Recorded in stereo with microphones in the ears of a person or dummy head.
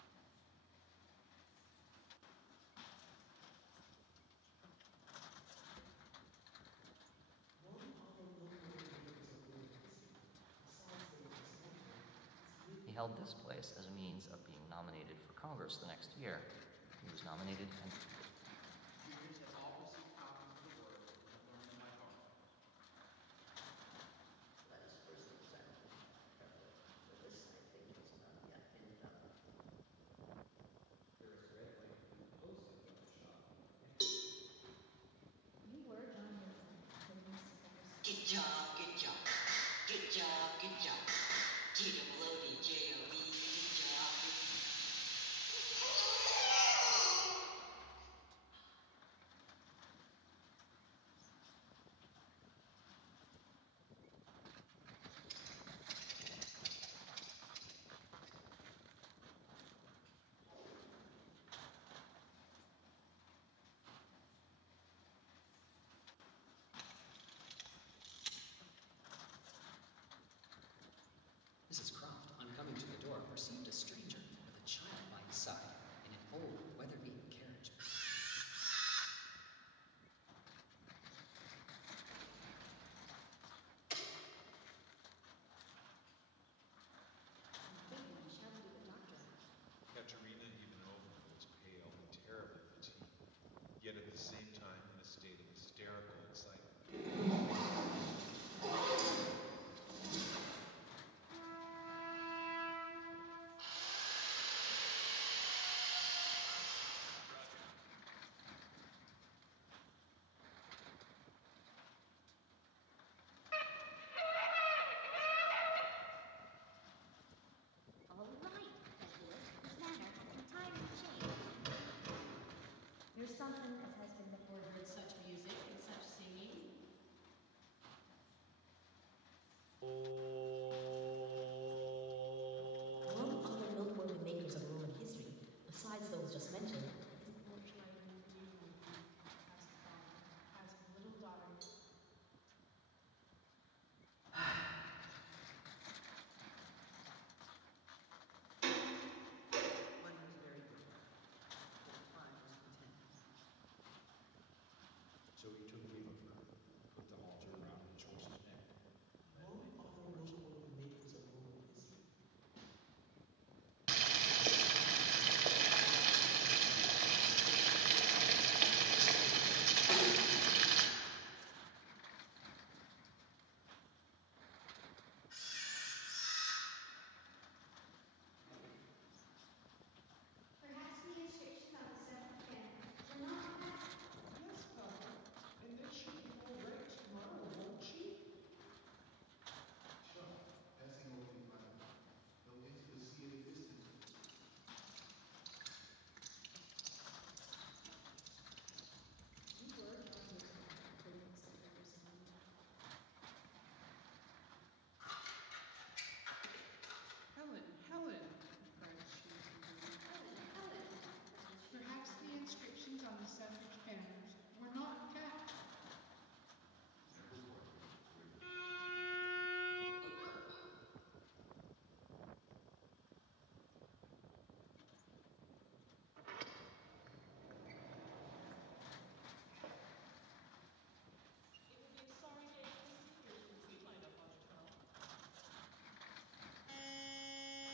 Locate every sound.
5.8 s a thud: 45° right (ahead or behind), 1.2 m
7.5 s a woman speaking: 50° left (ahead or behind), 3 m
12.9 s a man speaking: 5° right (ahead or behind), 0.6 m
18.9 s a woman speaking: 70° left (ahead or behind), 2 m
24.6 s a man speaking: 40° left (ahead or behind), 2 m
31.2 s a man speaking: 80° left, 2 m
34.0 s a cowbell: 15° left (ahead or behind), 0.9 m
35.6 s a woman speaking: 15° left (ahead or behind), 1.1 m
38.0 s singing: 45° right (ahead or behind), 1.1 m
43.3 s frying: 15° left (ahead or behind), 0.6 m
45.5 s a baby crying: 65° left (ahead or behind), 2.5 m
48.5 s whispering: 30° left (ahead or behind), 1.1 m
55.3 s scissors: 10° right (ahead or behind), 0.5 m
60.5 s tape being pulled: 30° left (ahead or behind), 2.5 m
66.8 s a camera shutter: centre (ahead or behind), 0.6 m
71.7 s a man speaking: 65° left (ahead or behind), 1.2 m
77.8 s a camera shutter: 10° right (ahead or behind), 0.5 m
82.1 s keys jangling: 45° left (ahead or behind), 1.9 m
87.7 s a woman speaking: 35° left (ahead or behind), 2.5 m
89.9 s a man speaking: 50° left (ahead or behind), 1.0 m
96.9 s a zipper: 15° right (ahead or behind), 1.6 m
101.3 s a trumpet: 20° right (ahead or behind), 1.1 m
103.6 s a drill: 30° right (ahead or behind), 1.6 m
107.3 s a man speaking: 60° right (ahead or behind), 0.8 m
113.5 s a scream: 80° left, 1.5 m
118.1 s a woman speaking: 70° right (ahead or behind), 0.6 m
120.6 s a rattle: 45° right (ahead or behind), 1.8 m
123.2 s a woman speaking: 75° left (ahead or behind), 0.7 m
124.5 s a woman speaking: 65° left (ahead or behind), 3 m
129.8 s singing: 70° right (ahead or behind), 0.6 m
133.1 s a woman speaking: 10° right (ahead or behind), 1.7 m
137.4 s a woman speaking: 15° left (ahead or behind), 1.8 m
141.6 s a cowbell: 50° right (ahead or behind), 1.2 m
144.3 s a gasp: 25° left (ahead or behind), 2.5 m
148.6 s ticking: 65° right (ahead or behind), 0.6 m
150.0 s a man speaking: 80° left, 1.9 m
155.4 s a man speaking: 75° left (ahead or behind), 1.6 m
159.3 s a woman speaking: 15° left (ahead or behind), 3.5 m
162.6 s a snare drum: 30° left (ahead or behind), 1.1 m
163.9 s boiling: 50° right (ahead or behind), 0.6 m
169.9 s a snare drum: 50° left (ahead or behind), 2.0 m
175.3 s a camera shutter: 55° left (ahead or behind), 2.5 m
178.4 s a drawer: 15° left (ahead or behind), 0.8 m
180.6 s a woman speaking: 80° left, 3.5 m
184.3 s a woman speaking: 65° left (ahead or behind), 3 m
190.0 s a man speaking: 45° left (ahead or behind), 3 m
194.0 s dripping: 50° right (ahead or behind), 1.1 m
199.5 s a woman speaking: 65° left (ahead or behind), 1.1 m
205.0 s scissors: 75° left (ahead or behind), 0.7 m
207.4 s a woman speaking: 65° right (ahead or behind), 0.7 m
210.1 s a woman speaking: 35° left (ahead or behind), 3 m
211.7 s a woman speaking: 50° left (ahead or behind), 1.8 m
217.1 s a man speaking: 40° left (ahead or behind), 3.5 m
218.4 s a violin: 30° left (ahead or behind), 1.0 m
220.0 s a giggle: 80° left, 1.9 m
226.2 s a sliding door: 50° right (ahead or behind), 0.6 m
231.7 s a woman speaking: 10° left (ahead or behind), 1.8 m
236.7 s a buzzer: centre (ahead or behind), 2.5 m